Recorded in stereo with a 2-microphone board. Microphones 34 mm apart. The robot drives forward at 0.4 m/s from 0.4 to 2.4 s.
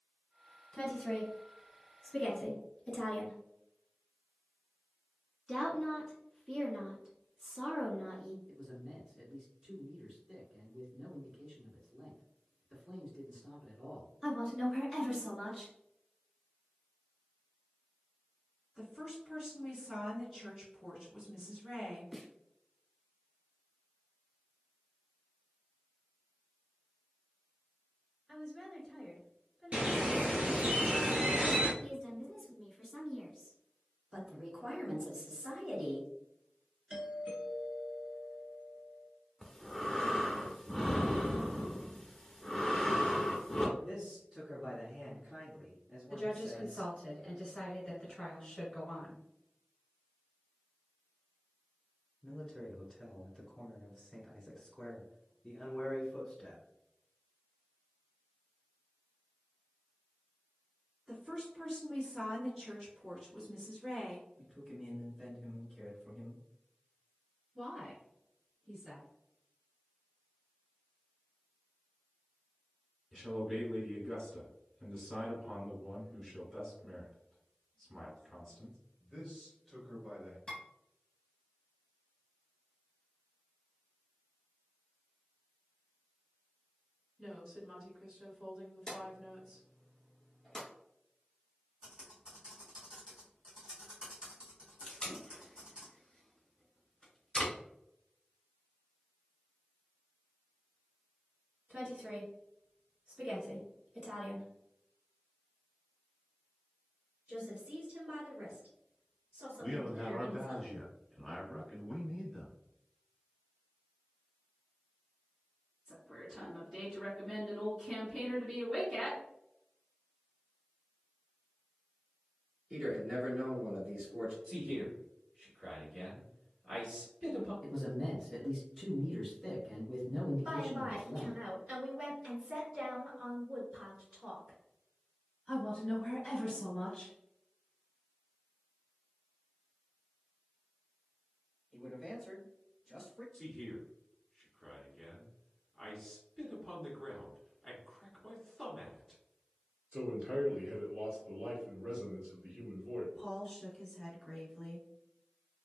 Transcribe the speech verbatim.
twenty-three. Spaghetti, Italian. Doubt not, fear not, sorrow not ye. It was immense, at least two meters thick, and with no indication of its length. The flames didn't stop it at all. I want to know her ever so much. The first person we saw in the church porch was Missus Ray. I was rather tired, but he has done business with me for some years. But the requirements of society... This took her by the hand kindly, as one The judges says, consulted and decided that the trial should go on. Military hotel at the corner of Saint Isaac's Square. The unwary footstep. The first person we saw in the church porch was Missus Ray. We took him in and fed him and cared for him. Why? He said. I shall obey Lady Augusta and decide upon the one who shall best merit it, smiled Constance. This took her by the... No, said Monte Cristo, folding the five notes. twenty-three. Spaghetti, Italian. Joseph seized him by the wrist. Saw we haven't had our baths yet, and I reckon we need them. It's a queer time of day to recommend an old campaigner to be awake at. Peter had never known one of these fortunes. See here, she cried again. I spit upon... It was immense, at least two meters thick, and with no indication By and by he came out, and we went and sat down on the woodpile to talk. I want to know her ever so much. He would have answered, just for... See here, she cried again. I spit upon the ground and crack my thumb at it. So entirely had it lost the life and resonance of the human voice. Paul shook his head gravely.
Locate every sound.
0.7 s a woman speaking: 20° left (ahead or behind), 1.2 m; by 3.4 s 15° left (ahead or behind), 1.5 m
5.5 s a woman speaking: 15° right (ahead or behind), 1.2 m
8.5 s a man speaking: 15° right (ahead or behind), 2.0 m
14.2 s a woman speaking: 25° right (ahead or behind), 1.4 m
18.8 s a woman speaking: 15° right (ahead or behind), 1.4 m
22.1 s a snare drum: centre (ahead or behind), 0.9 m
28.3 s a woman speaking: 5° right (ahead or behind), 1.5 m
29.7 s a bird: 40° right (ahead or behind), 0.9 m
31.8 s a woman speaking: centre (ahead or behind), 1.2 m
34.1 s a woman speaking: 25° right (ahead or behind), 1.1 m
36.9 s a doorbell: 25° right (ahead or behind), 1.9 m
39.4 s breathing: 15° left (ahead or behind), 0.6 m
43.8 s a man speaking: 20° right (ahead or behind), 1.2 m
46.1 s a woman speaking: 25° left (ahead or behind), 1.2 m
52.2 s a man speaking: 15° left (ahead or behind), 1.0 m
55.4 s a man speaking: 20° left (ahead or behind), 1.5 m
61.1 s a woman speaking: 20° right (ahead or behind), 1.7 m
64.4 s a man speaking: 5° right (ahead or behind), 1.9 m
67.5 s a woman speaking: 10° right (ahead or behind), 1.3 m
73.1 s a man speaking: 10° left (ahead or behind), 1.9 m
79.0 s a man speaking: 5° right (ahead or behind), 1.8 m
80.5 s dishes clattering: 15° left (ahead or behind), 1.7 m
87.2 s a woman speaking: 20° right (ahead or behind), 1.1 m
88.9 s a drawer: 10° left (ahead or behind), 2.0 m
91.8 s typing on a keyboard: 30° right (ahead or behind), 1.6 m
94.9 s tape being pulled: 15° left (ahead or behind), 1.3 m
101.7 s a woman speaking: 35° right (ahead or behind), 1.5 m
107.3 s a woman speaking: 55° right (ahead or behind), 1.9 m
109.6 s a man speaking: 10° right (ahead or behind), 1.2 m
115.9 s a woman speaking: 10° right (ahead or behind), 1.5 m
122.7 s a man speaking: 25° right (ahead or behind), 1.8 m
124.5 s a man speaking: 35° right (ahead or behind), 1.6 m
127.6 s a man speaking: 5° left (ahead or behind), 1.5 m
130.4 s a woman speaking: 30° right (ahead or behind), 1.2 m
135.5 s a woman speaking: 25° left (ahead or behind), 1.3 m
141.7 s a man speaking: 10° right (ahead or behind), 1.9 m
143.3 s a man speaking: 5° left (ahead or behind), 1.2 m
149.9 s a man speaking: 30° right (ahead or behind), 1.2 m
153.2 s a woman speaking: 5° left (ahead or behind), 1.2 m